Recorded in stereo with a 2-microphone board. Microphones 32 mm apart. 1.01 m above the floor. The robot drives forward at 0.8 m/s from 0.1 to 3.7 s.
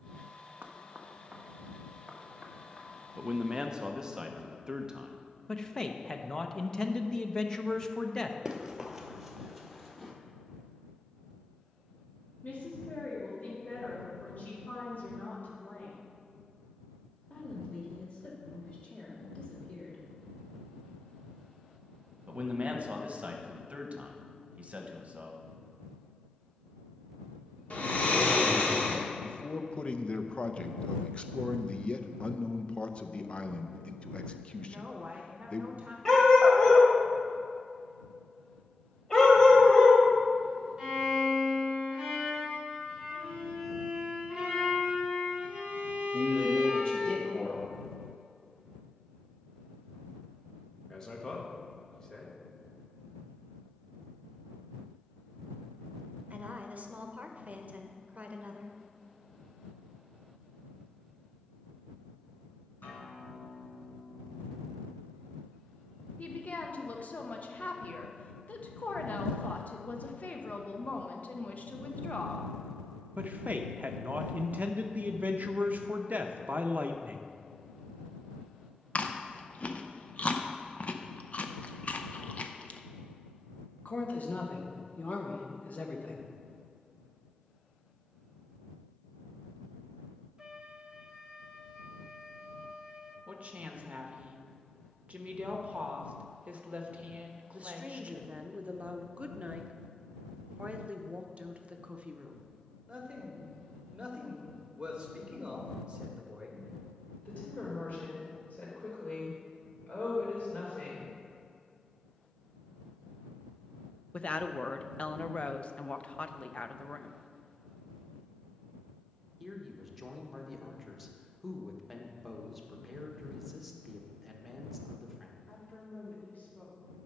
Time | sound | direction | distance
0.6 | knocking | 75° right (ahead or behind) | 0.9 m
3.2 | a man speaking | 30° right (ahead or behind) | 0.5 m
5.5 | a man speaking | 20° left (ahead or behind) | 0.6 m
8.4 | running footsteps | 25° right (ahead or behind) | 1.1 m
12.4 | a woman speaking | 60° left (ahead or behind) | 1.8 m
17.3 | a woman speaking | 35° left (ahead or behind) | 2.5 m
22.3 | a man speaking | 45° right (ahead or behind) | 1.0 m
27.7 | snoring | 55° left (ahead or behind) | 1.5 m
29.2 | a man speaking | 35° left (ahead or behind) | 0.6 m
34.6 | a woman speaking | 45° right (ahead or behind) | 1.0 m
36.0 | a dog barking | 20° left (ahead or behind) | 1.7 m
40.8 | a violin | 25° right (ahead or behind) | 4 m
46.1 | a man speaking | 35° left (ahead or behind) | 1.2 m
50.9 | a man speaking | 20° left (ahead or behind) | 1.5 m
56.3 | a woman speaking | 50° right (ahead or behind) | 0.8 m
62.8 | a guitar | 65° left (ahead or behind) | 3 m
66.2 | a woman speaking | 55° left (ahead or behind) | 1.0 m
73.2 | a man speaking | 60° right (ahead or behind) | 0.5 m
79.0 | chewing | 45° left (ahead or behind) | 0.6 m
83.8 | a man speaking | 50° left (ahead or behind) | 1.2 m
90.4 | a flute | 20° right (ahead or behind) | 0.7 m
93.3 | a woman speaking | 45° right (ahead or behind) | 1.0 m
97.5 | a woman speaking | 45° right (ahead or behind) | 0.7 m
102.9 | a man speaking | 30° right (ahead or behind) | 1.9 m
107.2 | a woman speaking | 60° left (ahead or behind) | 3.5 m
114.1 | a woman speaking | 40° left (ahead or behind) | 0.5 m
119.4 | a man speaking | centre (ahead or behind) | 1.1 m
125.5 | a woman speaking | 75° left (ahead or behind) | 2.5 m